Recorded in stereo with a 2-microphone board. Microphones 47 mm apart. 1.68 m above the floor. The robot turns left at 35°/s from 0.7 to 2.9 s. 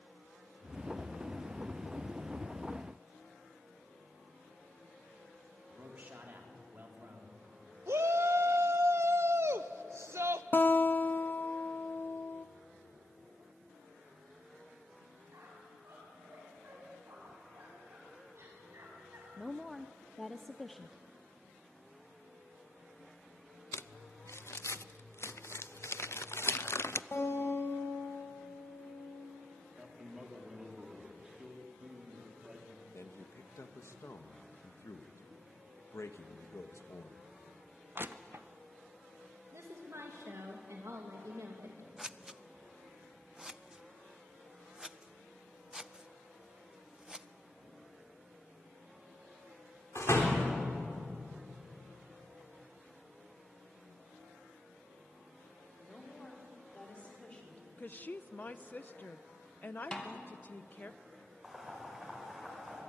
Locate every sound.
5.7 s a man speaking: 40° right (ahead or behind), 3.5 m
7.9 s a shout: 65° right (ahead or behind), 1.0 m
10.5 s a guitar: 40° left (ahead or behind), 0.6 m
15.3 s a squeak: 60° right (ahead or behind), 8 m
19.4 s a woman speaking: 5° left (ahead or behind), 0.7 m
23.7 s crumpling: 65° left (ahead or behind), 0.5 m
27.1 s a guitar: 65° left (ahead or behind), 5 m
29.8 s a man speaking: 15° right (ahead or behind), 3.5 m
32.9 s a man speaking: 70° left (ahead or behind), 1.6 m
38.0 s crushing: 50° right (ahead or behind), 0.9 m
39.5 s a woman speaking: 80° right, 2.5 m
42.0 s scissors: 20° right (ahead or behind), 0.6 m
47.6 s a crack: 25° right (ahead or behind), 10 m
50.0 s a door slam: 70° left (ahead or behind), 4 m
55.8 s a woman speaking: 25° left (ahead or behind), 4 m
57.8 s a woman speaking: 40° left (ahead or behind), 0.8 m
59.9 s a snare drum: 20° left (ahead or behind), 2.5 m
61.4 s boiling: 10° right (ahead or behind), 7 m